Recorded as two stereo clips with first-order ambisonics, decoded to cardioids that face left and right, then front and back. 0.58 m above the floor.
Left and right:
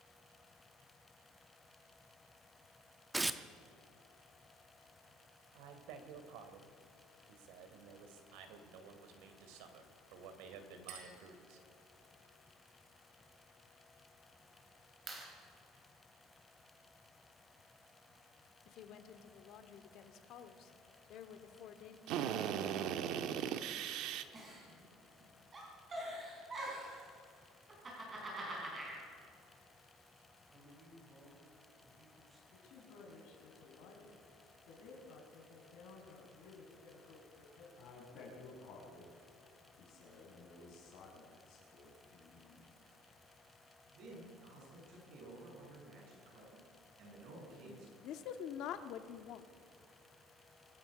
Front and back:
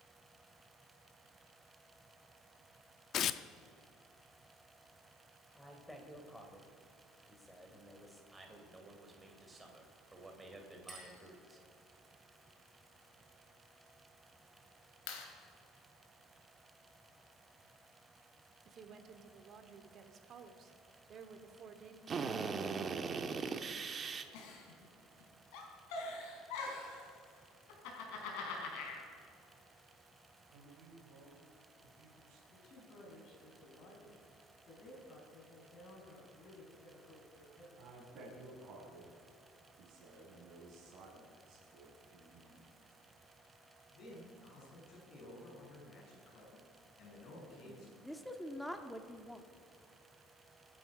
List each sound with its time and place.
3.1 s tearing paper: 10° right, 0.5 m
5.5 s a man speaking: 85° right, 2.5 m
8.3 s a man speaking: 100° right, 2.5 m
10.9 s a clink: 100° right, 4 m
15.1 s a clap: 20° right, 3 m
18.6 s a woman speaking: 125° left, 1.3 m
22.1 s a drill: 115° right, 0.8 m
24.3 s a giggle: 20° right, 4 m
30.5 s a man speaking: 160° right, 4 m
32.5 s a woman speaking: 60° left, 4 m
37.8 s a man speaking: 125° left, 6 m
43.9 s a man speaking: 50° right, 7.5 m
48.0 s a woman speaking: 90° left, 1.0 m